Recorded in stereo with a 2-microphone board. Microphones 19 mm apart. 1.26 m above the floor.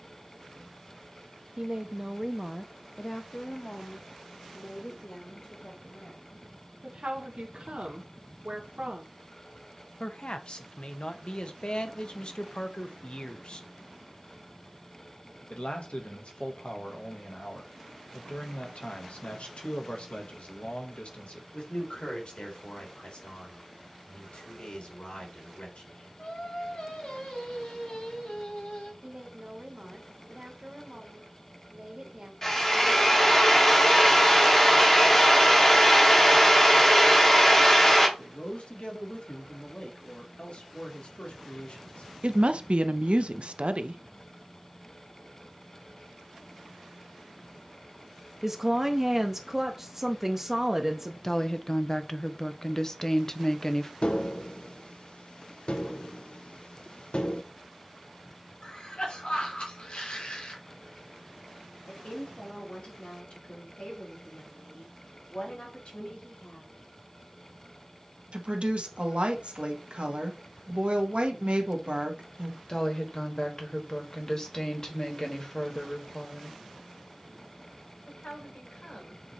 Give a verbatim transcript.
He made no remark, but after a moment laid it down to look around. "But how have you come? Where from?" "Perhaps it may not be as bad as Mister Parker fears." It lasted in its full power only an hour, but during that time snatched two of our sledges long distances. With new courage, therefore, I pressed on, and in two days arrived at a wretched inn. He made no remark, but after a moment laid it down. They rose together with him from the lake, or else were his first creations. It must be an amusing study. His clawing hands clutched something solid and sub- Dolly had gone back to her book and disdained to make any... An innkeeper wanted now to curry favor with the young lady. What an opportunity he had. To produce a light slate color, boil white maple bark, and Dolly had gone back to her book and disdained to make any further reply. "But how have you come?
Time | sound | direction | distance
1.6 | a woman speaking | 55° right (ahead or behind) | 0.6 m
6.8 | a woman speaking | 80° right | 1.4 m
10.0 | a man speaking | 55° left (ahead or behind) | 0.9 m
15.5 | a man speaking | 85° left | 1.4 m
21.5 | a man speaking | 75° left (ahead or behind) | 3 m
26.2 | singing | 75° left (ahead or behind) | 4 m
29.0 | a woman speaking | 45° right (ahead or behind) | 2 m
32.4 | a drill | 25° left (ahead or behind) | 1.5 m
38.2 | a man speaking | 75° left (ahead or behind) | 1.6 m
42.2 | a woman speaking | 80° right | 0.6 m
48.4 | a woman speaking | 20° right (ahead or behind) | 0.6 m
51.2 | a woman speaking | 30° left (ahead or behind) | 0.7 m
54.0 | tapping | 65° left (ahead or behind) | 0.6 m
58.6 | a cough | 80° left | 1.6 m
61.9 | a woman speaking | 75° left (ahead or behind) | 3 m
68.3 | a woman speaking | 80° right | 1.3 m
72.7 | a woman speaking | 40° left (ahead or behind) | 1.8 m
78.1 | a woman speaking | 80° left | 4 m